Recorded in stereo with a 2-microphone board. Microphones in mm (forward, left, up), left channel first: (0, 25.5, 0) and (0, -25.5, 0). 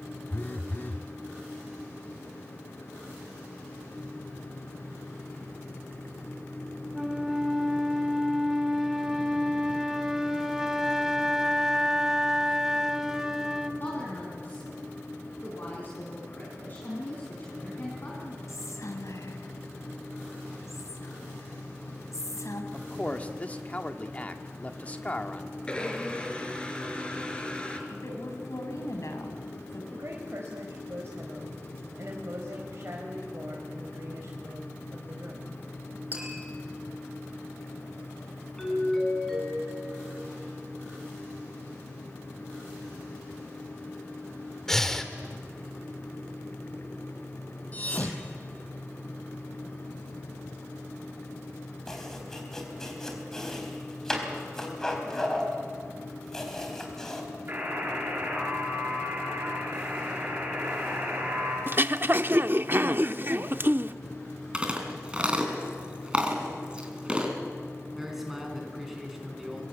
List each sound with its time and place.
0.3 s a phone buzzing: 40° left (ahead or behind), 0.5 m
6.9 s a flute: 10° right (ahead or behind), 1.3 m
13.8 s a woman speaking: 40° left (ahead or behind), 4.5 m
18.5 s whispering: 75° left (ahead or behind), 3.5 m
22.7 s a man speaking: 25° left (ahead or behind), 1.3 m
25.7 s a blender: 20° left (ahead or behind), 3 m
27.9 s a woman speaking: 75° left (ahead or behind), 4.5 m
29.9 s a woman speaking: 60° right (ahead or behind), 3 m
36.1 s tapping: 30° right (ahead or behind), 7.5 m
38.6 s a doorbell: 15° left (ahead or behind), 6 m
44.7 s breathing: 5° left (ahead or behind), 1.3 m
47.7 s a thud: 35° left (ahead or behind), 3 m
51.9 s chopping: 5° left (ahead or behind), 4 m
57.5 s a buzzer: 35° right (ahead or behind), 8.5 m
61.7 s throat clearing: 45° right (ahead or behind), 0.6 m
64.5 s chewing: 25° right (ahead or behind), 3 m
68.0 s a man speaking: centre (ahead or behind), 5.5 m